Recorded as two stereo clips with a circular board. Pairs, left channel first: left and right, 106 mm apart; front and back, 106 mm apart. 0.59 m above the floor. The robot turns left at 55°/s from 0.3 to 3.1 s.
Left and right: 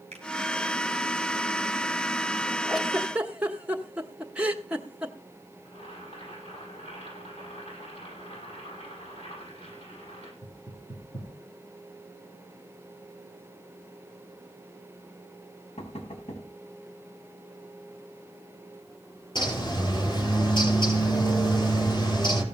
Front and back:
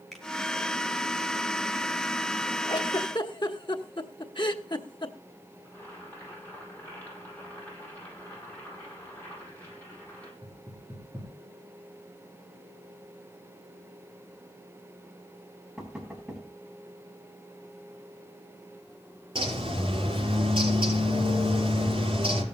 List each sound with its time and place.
0.1 s a finger snap: 90° right, 4.5 m
2.7 s a giggle: 10° left, 1.3 m; by 5.2 s 15° right, 1.3 m
5.7 s boiling: 75° left, 9 m
10.4 s knocking: 120° left, 5.5 m
15.8 s knocking: 95° left, 3.5 m
19.4 s a bird: 135° left, 4.5 m